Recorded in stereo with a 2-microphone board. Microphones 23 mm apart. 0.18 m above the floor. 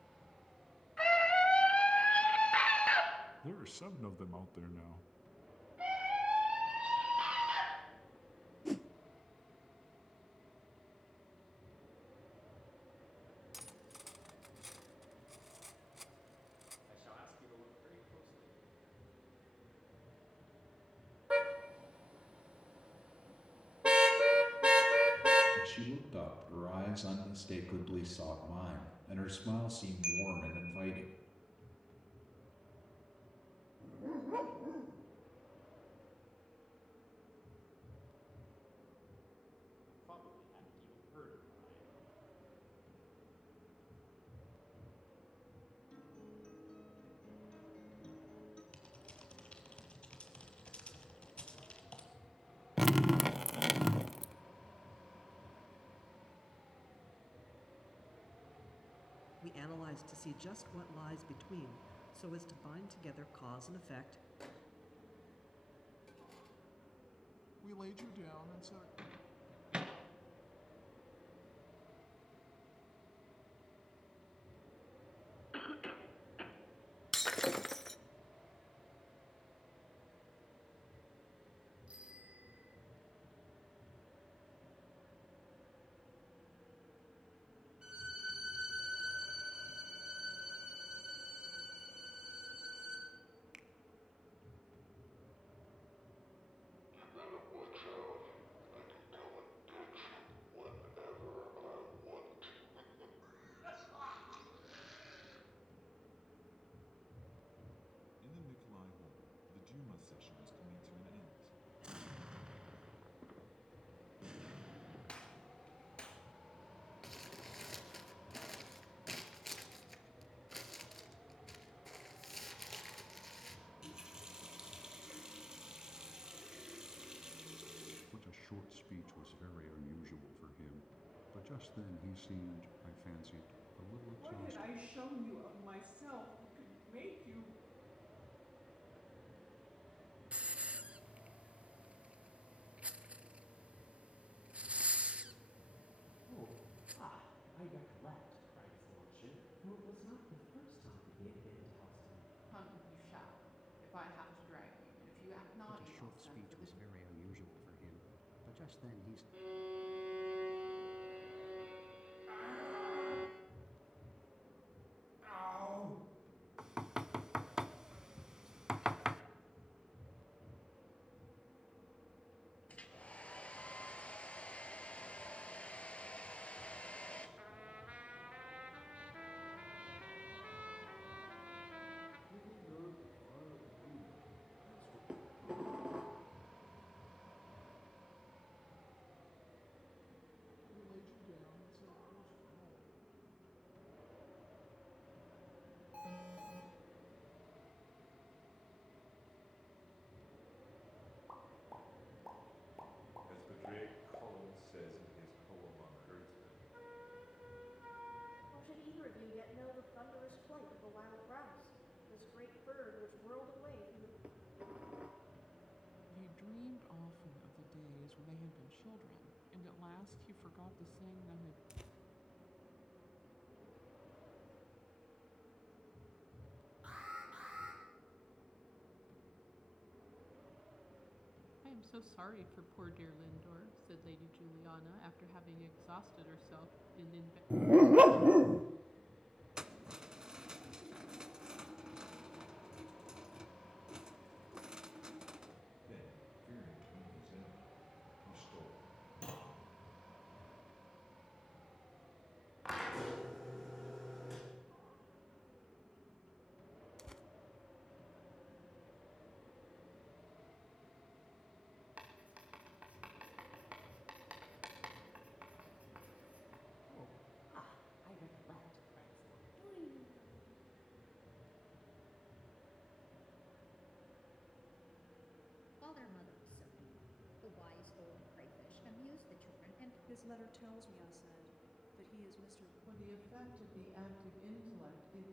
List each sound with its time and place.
1.0 s a scream: 25° left (ahead or behind), 2 m; by 3.0 s 60° left (ahead or behind), 3.5 m
3.4 s a man speaking: 5° right (ahead or behind), 1.1 m
5.8 s a scream: 55° right (ahead or behind), 7 m
8.7 s a whoosh: centre (ahead or behind), 0.6 m
13.5 s cutlery clinking: 5° right (ahead or behind), 0.9 m
16.9 s a man speaking: 75° right (ahead or behind), 7 m
21.3 s a car horn: 55° right (ahead or behind), 3.5 m
25.6 s a man speaking: 5° right (ahead or behind), 4.5 m
30.0 s a chime: 40° right (ahead or behind), 4 m
33.8 s a dog barking: 70° right (ahead or behind), 3.5 m
39.9 s a man speaking: 45° left (ahead or behind), 5.5 m
45.9 s a guitar: 35° left (ahead or behind), 4.5 m
48.7 s typing on a keyboard: 55° left (ahead or behind), 2.5 m
52.8 s dripping: 10° right (ahead or behind), 0.6 m
59.4 s a man speaking: 25° left (ahead or behind), 1.7 m
64.4 s a microwave: 15° left (ahead or behind), 3 m
67.6 s a woman speaking: 25° left (ahead or behind), 1.1 m
69.0 s a microwave: 50° right (ahead or behind), 2.5 m
75.5 s a cough: 25° left (ahead or behind), 2.5 m
77.1 s breaking glass: 10° left (ahead or behind), 0.6 m
81.9 s a bicycle bell: 50° right (ahead or behind), 5.5 m
87.8 s a violin: 35° right (ahead or behind), 5 m
93.5 s a finger snap: 30° right (ahead or behind), 1.1 m
96.9 s laughter: 75° right (ahead or behind), 6 m
103.2 s a cough: 10° right (ahead or behind), 6.5 m
108.2 s a man speaking: 30° right (ahead or behind), 1.7 m
111.8 s an explosion: 40° right (ahead or behind), 1.4 m
115.1 s a gunshot: 45° left (ahead or behind), 3.5 m
117.0 s crumpling: 5° left (ahead or behind), 2.5 m
123.7 s a running tap: 25° right (ahead or behind), 4 m
128.1 s a man speaking: 25° left (ahead or behind), 1.8 m
134.2 s a woman speaking: 70° right (ahead or behind), 9 m
140.3 s a hiss: 60° right (ahead or behind), 0.9 m
146.3 s a woman speaking: 80° left, 6 m
152.5 s a woman speaking: 30° left (ahead or behind), 8.5 m
155.7 s a man speaking: 20° right (ahead or behind), 1.5 m
159.3 s a violin: 70° right (ahead or behind), 4 m
162.3 s a shout: 65° right (ahead or behind), 8.5 m
166.6 s knocking: 25° right (ahead or behind), 0.8 m
172.7 s a hair dryer: 70° left (ahead or behind), 2 m
177.4 s a trumpet: 65° right (ahead or behind), 2.5 m
182.3 s a man speaking: 75° left (ahead or behind), 5.5 m
185.1 s dishes clattering: 35° right (ahead or behind), 3 m
190.7 s a woman speaking: 35° left (ahead or behind), 4 m
195.9 s an alarm: 80° right, 8.5 m
201.3 s a pop: 5° left (ahead or behind), 6.5 m
203.2 s a man speaking: 10° left (ahead or behind), 9.5 m
206.7 s a flute: 60° right (ahead or behind), 3.5 m
208.5 s a woman speaking: 80° left, 8.5 m
214.2 s dishes clattering: 65° right (ahead or behind), 2 m
216.1 s a woman speaking: 25° left (ahead or behind), 1.2 m
221.7 s tearing paper: 35° right (ahead or behind), 1.5 m
226.8 s an alarm: 65° right (ahead or behind), 7 m
231.6 s a woman speaking: 40° right (ahead or behind), 1.2 m
237.5 s a dog barking: 75° right (ahead or behind), 1.6 m
239.6 s keys jangling: 30° right (ahead or behind), 0.9 m
245.9 s a man speaking: 35° right (ahead or behind), 9.5 m
249.2 s a clunk: 45° left (ahead or behind), 3 m
252.7 s a drill: centre (ahead or behind), 10 m
257.0 s tearing paper: 20° left (ahead or behind), 0.8 m
262.0 s writing: 80° right, 3 m
266.9 s a woman speaking: 70° left (ahead or behind), 6 m
269.6 s a child speaking: 45° left (ahead or behind), 4.5 m
275.8 s a woman speaking: 65° left (ahead or behind), 3 m
280.1 s a woman speaking: centre (ahead or behind), 3.5 m
282.9 s a woman speaking: 75° right (ahead or behind), 7.5 m